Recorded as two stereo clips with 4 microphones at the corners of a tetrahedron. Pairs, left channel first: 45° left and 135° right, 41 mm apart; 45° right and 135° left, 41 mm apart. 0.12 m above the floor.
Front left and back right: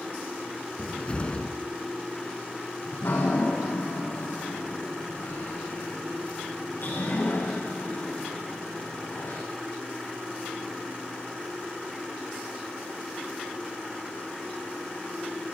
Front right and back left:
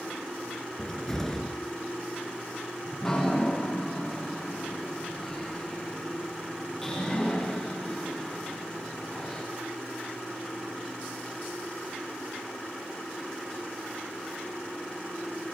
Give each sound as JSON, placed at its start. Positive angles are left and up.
{"t": 0.8, "sound": "a cupboard door", "azimuth_deg": 20, "distance_m": 1.0}
{"t": 2.9, "sound": "dripping", "azimuth_deg": 35, "distance_m": 8.0}